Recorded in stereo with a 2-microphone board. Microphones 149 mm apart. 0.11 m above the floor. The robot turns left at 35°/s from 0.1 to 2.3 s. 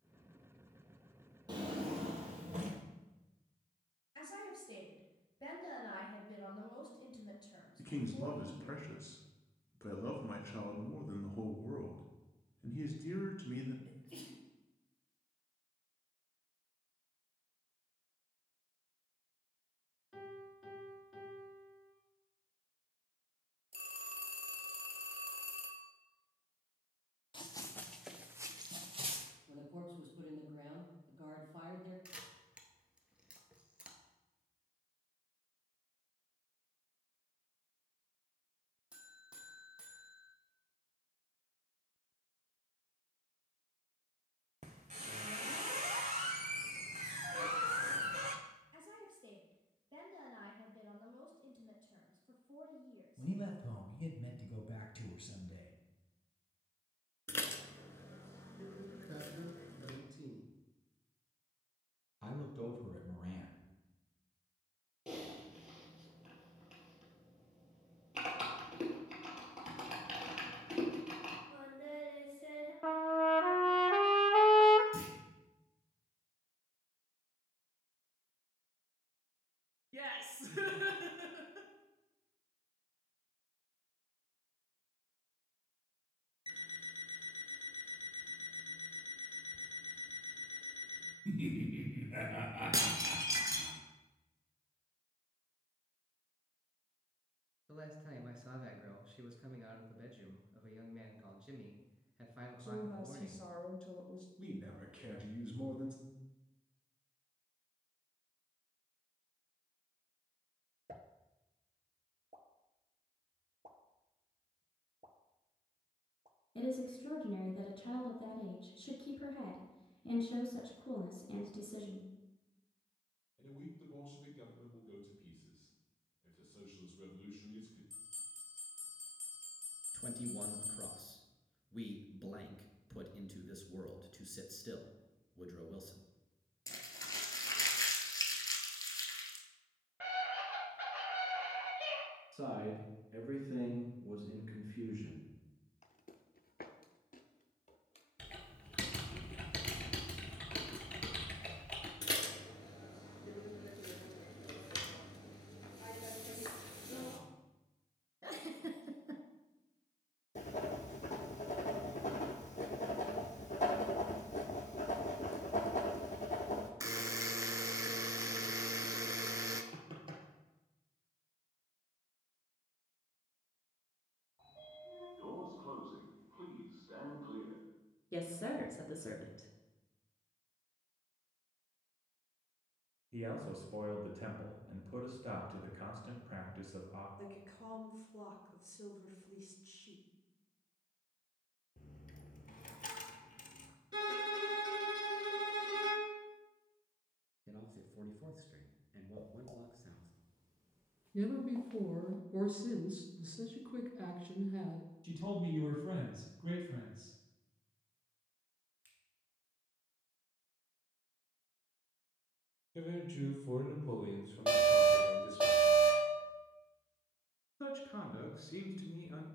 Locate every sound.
1.5 s a drawer: 30° right (ahead or behind), 1.5 m; by 2.8 s 55° right (ahead or behind), 1.5 m
4.2 s a woman speaking: 30° left (ahead or behind), 2.0 m
7.8 s a man speaking: 20° left (ahead or behind), 1.3 m
13.8 s a sneeze: 10° left (ahead or behind), 1.9 m
20.1 s a piano: centre (ahead or behind), 1.7 m
23.7 s a phone ringing: 40° right (ahead or behind), 1.2 m
27.3 s running footsteps: 35° left (ahead or behind), 1.0 m; by 29.3 s 45° right (ahead or behind), 1.5 m
29.5 s a man speaking: 30° right (ahead or behind), 2.5 m
32.0 s a camera shutter: 10° right (ahead or behind), 1.0 m
38.9 s a buzzer: 5° right (ahead or behind), 1.9 m
44.6 s a squeak: 50° right (ahead or behind), 0.9 m
47.4 s a baby crying: 50° right (ahead or behind), 1.7 m
48.7 s a woman speaking: 30° right (ahead or behind), 2.5 m
53.2 s a man speaking: 35° left (ahead or behind), 1.3 m
57.3 s dishes clattering: 15° left (ahead or behind), 0.7 m
59.1 s a man speaking: 25° right (ahead or behind), 1.4 m
62.2 s a man speaking: centre (ahead or behind), 2.5 m
65.1 s typing on a keyboard: 5° right (ahead or behind), 2.0 m
71.5 s singing: 5° left (ahead or behind), 2.5 m
72.8 s a trumpet: centre (ahead or behind), 0.7 m
74.9 s a clunk: 20° right (ahead or behind), 1.7 m
79.9 s laughter: 20° right (ahead or behind), 1.1 m
86.5 s an alarm clock: 40° left (ahead or behind), 1.0 m
91.2 s laughter: 10° right (ahead or behind), 2 m
92.7 s dishes clattering: 25° right (ahead or behind), 0.9 m
97.7 s a man speaking: 5° right (ahead or behind), 1.2 m
102.6 s a woman speaking: 5° left (ahead or behind), 1.1 m
104.4 s a man speaking: 5° right (ahead or behind), 1.5 m
110.9 s a pop: 55° right (ahead or behind), 1.1 m
116.5 s a woman speaking: 35° left (ahead or behind), 1.8 m
123.4 s a man speaking: 10° left (ahead or behind), 3.5 m
127.9 s a bell: 5° left (ahead or behind), 2 m
129.9 s a man speaking: centre (ahead or behind), 1.1 m
136.7 s crumpling: 25° left (ahead or behind), 1.0 m
140.0 s a scream: 15° right (ahead or behind), 1.7 m
142.3 s a man speaking: 25° right (ahead or behind), 1.9 m
145.8 s footsteps: 50° left (ahead or behind), 0.8 m; by 148.1 s 45° left (ahead or behind), 1.4 m
148.2 s typing on a keyboard: 10° left (ahead or behind), 1.3 m
152.0 s dishes clattering: 25° left (ahead or behind), 1.0 m
158.2 s a giggle: 20° right (ahead or behind), 0.7 m
160.3 s writing: 55° left (ahead or behind), 0.9 m
166.8 s a buzzer: 20° right (ahead or behind), 0.5 m
169.7 s knocking: 35° right (ahead or behind), 1.4 m
174.4 s a sliding door: 20° right (ahead or behind), 2.5 m
178.1 s a woman speaking: 20° left (ahead or behind), 1.4 m
183.1 s a man speaking: 45° right (ahead or behind), 1.8 m
187.2 s a woman speaking: 20° left (ahead or behind), 1.7 m
191.8 s a dropped coin: 65° left (ahead or behind), 0.8 m
193.9 s a violin: 30° right (ahead or behind), 1.2 m
197.5 s a man speaking: 20° right (ahead or behind), 1.1 m
199.2 s footsteps: 50° right (ahead or behind), 1.9 m; by 202.1 s 10° left (ahead or behind), 2 m
201.1 s a woman speaking: 10° right (ahead or behind), 1.3 m
205.0 s a man speaking: 30° right (ahead or behind), 2.5 m
208.8 s a finger snap: 15° right (ahead or behind), 1.5 m
212.8 s a man speaking: 20° left (ahead or behind), 2 m
214.5 s an alarm: 10° right (ahead or behind), 2.5 m
217.6 s a man speaking: 20° left (ahead or behind), 1.1 m